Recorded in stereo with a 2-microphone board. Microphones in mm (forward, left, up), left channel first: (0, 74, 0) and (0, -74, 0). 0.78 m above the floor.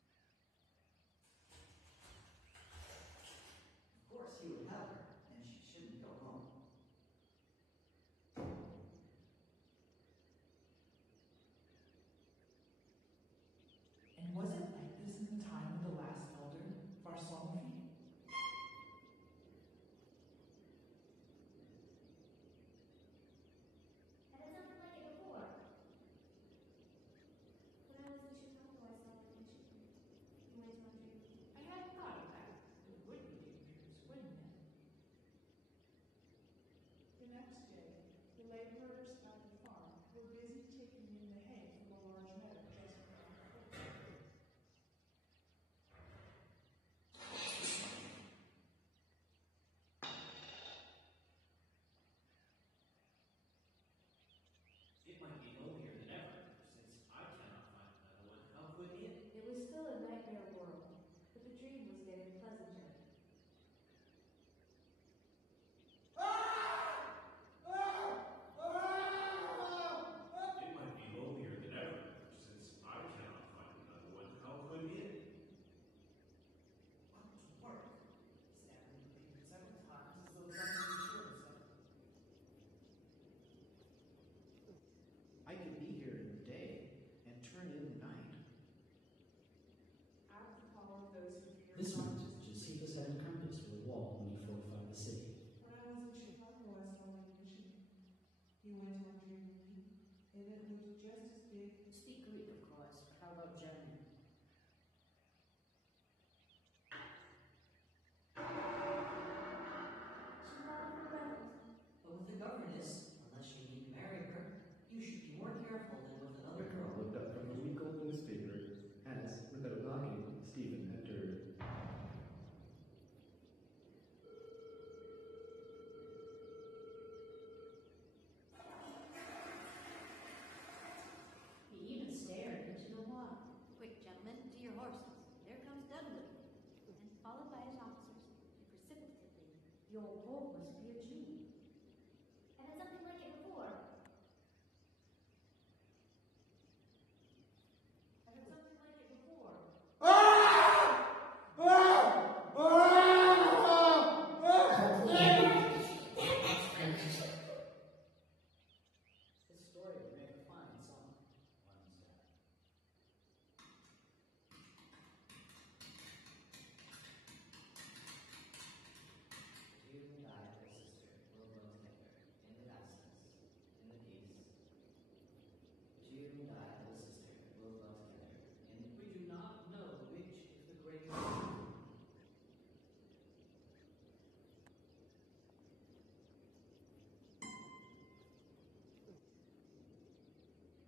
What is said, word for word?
Of course, he would have her, and she shouldn't go home. And was it like this in the time of the last elder, Varsalmi? That has never like it before. When I was in Chicago, I saw the picture. You went to my dream. I hadn't thought of that. It would be dangerous, wouldn't it? The next day, the laborers at the farm were busy taking in the hay from a large meadow just around the corner. It might be lonelier than ever, since I cannot find another one. How could it? It was still a nightmare world, but the dream was getting pleasanter. It might be lonelier than ever, since I cannot find another one. How could it? What was work? Stanley repeated several times as though trying to assure himself. I could be here in the day and turn in the night. After all of those who fear this mountain, Josephus and Compass will walk when he fortified the city. When I was in Chicago, I saw my vision. He went on dream repeat, and it looked just as big. You speak Greek, of course, but how about German? She's not in the But with the governess, unless you need to marry her, you should be more careful than with another girl. Looked up from the week old newspaper as, without knocking, Stephen entered. He even stared into the water. Quick, gentlemen, to your horses. There comes Dudley. And followed by his officers, he precipitately. Your boat must be a Jew. I had something like it before. I had something like it before. Ah! Ah! Ah! This story would make a fine song. You and I, your sister, will grow together in the absence, in the peace. You and I, your sister, will grow together, and we do not know which is the greatest.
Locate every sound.
1.2 s a crack: 80° right, 1.5 m
3.9 s a man speaking: 40° left (ahead or behind), 1.3 m
8.4 s knocking: 20° left (ahead or behind), 0.8 m
14.2 s a woman speaking: 10° right (ahead or behind), 0.9 m
18.3 s a violin: 40° right (ahead or behind), 1.7 m
24.3 s a woman speaking: 40° left (ahead or behind), 1.3 m
27.9 s a woman speaking: 70° right (ahead or behind), 1.1 m
31.6 s a woman speaking: 15° right (ahead or behind), 1.0 m
37.2 s a woman speaking: 50° right (ahead or behind), 0.7 m
42.6 s a cupboard door: 5° left (ahead or behind), 1.8 m
47.1 s a sneeze: 25° left (ahead or behind), 0.6 m
50.0 s a dropped coin: 15° left (ahead or behind), 0.6 m
55.0 s a man speaking: 55° right (ahead or behind), 1.1 m
59.3 s a woman speaking: 5° left (ahead or behind), 0.6 m
66.2 s a scream: 15° right (ahead or behind), 1.3 m
70.6 s a man speaking: 40° right (ahead or behind), 2.0 m
77.1 s a man speaking: 55° right (ahead or behind), 1.9 m
80.5 s a ringtone: 60° right (ahead or behind), 1.1 m
85.5 s a man speaking: 5° left (ahead or behind), 0.5 m
90.3 s a woman speaking: 5° right (ahead or behind), 1.1 m
91.8 s a man speaking: 35° left (ahead or behind), 0.6 m
95.6 s a woman speaking: 50° left (ahead or behind), 1.2 m
101.9 s a woman speaking: 20° left (ahead or behind), 0.5 m
106.9 s a squeak: 10° right (ahead or behind), 0.9 m
110.4 s a woman speaking: 40° right (ahead or behind), 1.2 m
112.0 s a man speaking: 55° right (ahead or behind), 1.9 m
116.6 s a man speaking: 10° right (ahead or behind), 0.6 m
121.6 s an explosion: 5° right (ahead or behind), 0.5 m
124.2 s a ringtone: 80° right, 1.5 m
128.5 s a toilet flushing: 15° left (ahead or behind), 0.5 m
131.7 s a woman speaking: 5° right (ahead or behind), 1.7 m
133.8 s a woman speaking: centre (ahead or behind), 0.5 m
139.9 s a woman speaking: 10° right (ahead or behind), 0.8 m
142.6 s a woman speaking: 35° left (ahead or behind), 0.8 m
148.3 s a woman speaking: 30° right (ahead or behind), 1.0 m
150.0 s a scream: 15° left (ahead or behind), 0.5 m
154.7 s laughter: 30° left (ahead or behind), 0.7 m
159.5 s a man speaking: 20° right (ahead or behind), 0.9 m
163.6 s tapping: 25° right (ahead or behind), 1.0 m
169.7 s a man speaking: 45° right (ahead or behind), 1.8 m
176.0 s a man speaking: 40° right (ahead or behind), 1.2 m
178.9 s a man speaking: 45° right (ahead or behind), 1.8 m
181.1 s breathing: 10° right (ahead or behind), 0.9 m
187.4 s a guitar: 55° right (ahead or behind), 0.6 m